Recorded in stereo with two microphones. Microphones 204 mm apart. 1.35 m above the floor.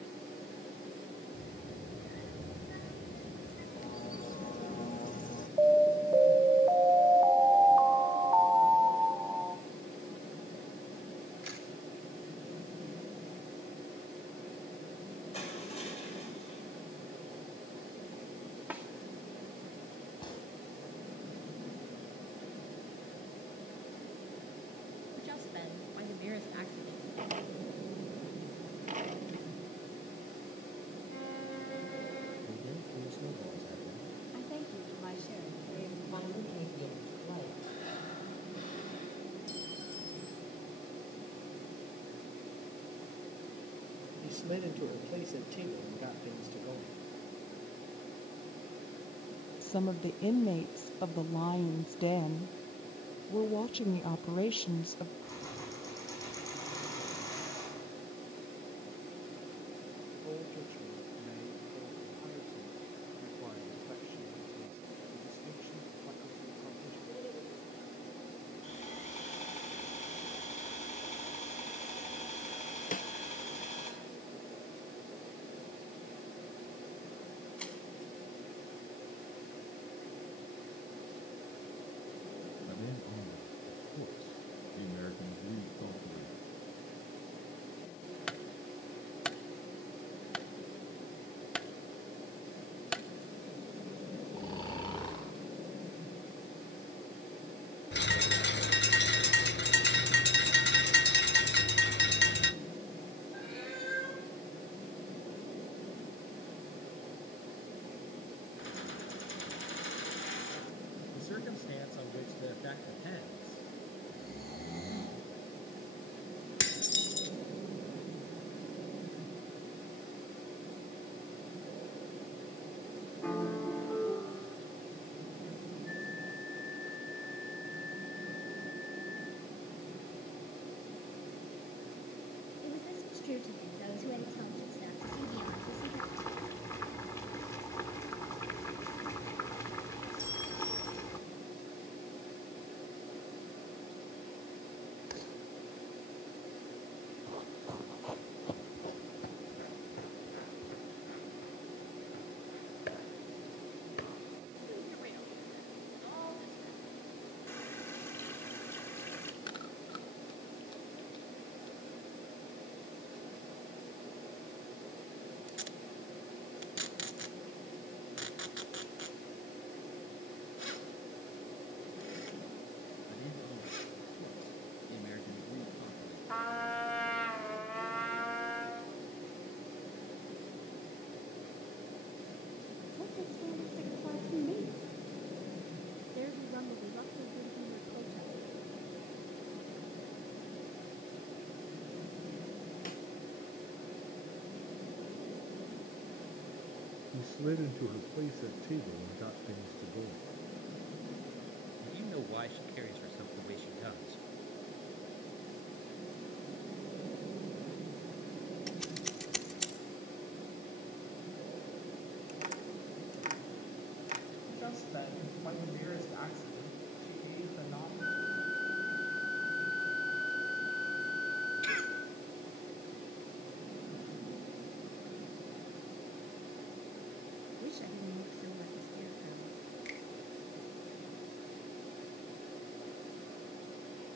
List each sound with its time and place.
1.3 s a child speaking: 65° left (ahead or behind), 4 m
3.8 s a bird: 40° left (ahead or behind), 0.8 m
5.6 s an alarm: 15° right (ahead or behind), 1.9 m
11.4 s a camera shutter: 80° right, 3.5 m
15.3 s crushing: 30° left (ahead or behind), 8.5 m
18.7 s a snare drum: 10° right (ahead or behind), 2.5 m
20.2 s a gunshot: 25° left (ahead or behind), 5.5 m
25.2 s a woman speaking: 60° right (ahead or behind), 1.6 m
27.2 s a drawer: 40° right (ahead or behind), 0.7 m
31.1 s a violin: 85° left, 7 m
32.5 s a man speaking: 30° right (ahead or behind), 1.2 m
34.3 s a woman speaking: 5° left (ahead or behind), 2.5 m
36.1 s a woman speaking: 30° left (ahead or behind), 5.5 m
37.6 s breathing: 40° left (ahead or behind), 1.5 m
39.5 s a clink: 60° left (ahead or behind), 2.5 m
44.2 s a man speaking: 40° right (ahead or behind), 1.7 m
49.6 s a woman speaking: 25° left (ahead or behind), 0.6 m
55.2 s keys jangling: 15° left (ahead or behind), 9.5 m
60.1 s a man speaking: 10° right (ahead or behind), 1.6 m
67.1 s laughter: centre (ahead or behind), 5 m
68.6 s sawing: 35° left (ahead or behind), 7 m
72.9 s a snare drum: 45° left (ahead or behind), 0.5 m
77.6 s crushing: 5° left (ahead or behind), 1.9 m
82.7 s a man speaking: 80° left, 1.1 m
88.3 s a clunk: 5° left (ahead or behind), 1.1 m
94.3 s snoring: 25° left (ahead or behind), 5.5 m
97.9 s a bird: 60° left (ahead or behind), 0.5 m
103.3 s a cat meowing: centre (ahead or behind), 8 m
108.6 s keys jangling: 70° left (ahead or behind), 1.4 m
111.1 s a man speaking: 85° left, 1.1 m
114.1 s snoring: 50° left (ahead or behind), 9.5 m
116.6 s dishes clattering: 65° left (ahead or behind), 0.9 m
123.2 s a piano: 5° left (ahead or behind), 3.5 m
125.8 s a flute: centre (ahead or behind), 5 m
132.6 s a woman speaking: 50° left (ahead or behind), 2.5 m
135.0 s boiling: 15° left (ahead or behind), 3 m
140.2 s a clink: 15° right (ahead or behind), 3.5 m
145.1 s writing: 45° right (ahead or behind), 4.5 m
147.3 s running footsteps: 35° right (ahead or behind), 1.9 m; by 152.7 s 65° left (ahead or behind), 7 m
152.9 s chopping: 60° left (ahead or behind), 3.5 m
154.7 s a woman speaking: 80° right, 3 m
157.5 s a running tap: 10° left (ahead or behind), 2 m
159.5 s chewing: 20° left (ahead or behind), 0.9 m
165.5 s tape being pulled: 75° right (ahead or behind), 0.9 m
170.6 s keys jangling: 75° left (ahead or behind), 2.0 m
173.1 s a man speaking: 65° left (ahead or behind), 1.2 m
176.3 s a trumpet: 5° left (ahead or behind), 4 m
183.0 s a woman speaking: centre (ahead or behind), 3.5 m
186.2 s a woman speaking: 65° right (ahead or behind), 0.6 m
192.8 s a snare drum: 45° left (ahead or behind), 1.4 m
197.1 s a man speaking: 75° right (ahead or behind), 0.8 m
201.8 s a man speaking: 65° right (ahead or behind), 0.6 m
208.7 s scissors: centre (ahead or behind), 1.8 m
212.3 s tapping: 40° right (ahead or behind), 1.4 m
214.5 s a woman speaking: 15° left (ahead or behind), 6.5 m
218.0 s a flute: centre (ahead or behind), 1.4 m
221.6 s a cough: 75° left (ahead or behind), 2.5 m
227.6 s a woman speaking: 55° right (ahead or behind), 1.1 m
229.8 s a finger snap: 60° left (ahead or behind), 1.8 m